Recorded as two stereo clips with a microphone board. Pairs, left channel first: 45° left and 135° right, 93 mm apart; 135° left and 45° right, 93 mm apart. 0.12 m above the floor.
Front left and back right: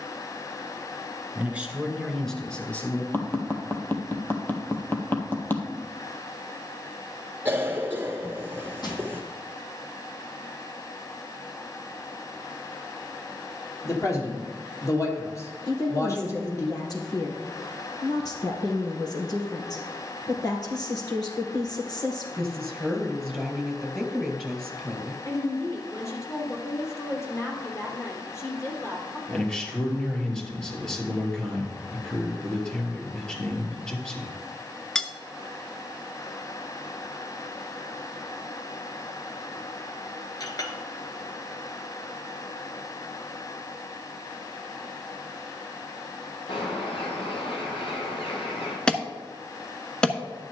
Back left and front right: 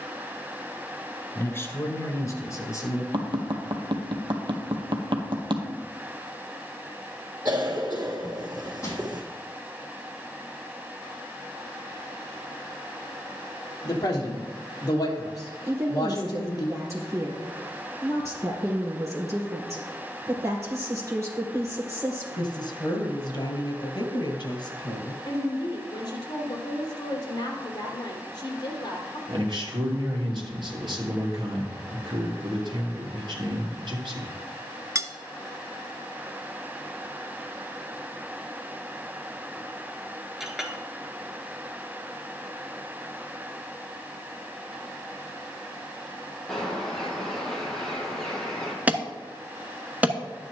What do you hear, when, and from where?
1.4 s a man speaking: 175° left, 1.6 m; by 3.0 s 100° left, 1.8 m
3.1 s tapping: 20° right, 1.6 m
7.5 s a cough: 75° right, 2 m
8.8 s crushing: 80° left, 3 m
13.8 s a man speaking: 95° left, 3.5 m
15.7 s a woman speaking: 10° left, 3 m
22.4 s a woman speaking: 130° left, 2 m
25.2 s a woman speaking: 100° left, 3 m
29.3 s a man speaking: 35° right, 2.5 m
35.0 s cutlery clinking: 35° right, 0.8 m
40.4 s a clink: 40° left, 1.3 m
46.5 s a bird: 50° left, 2.5 m
48.9 s an alarm: 15° right, 0.9 m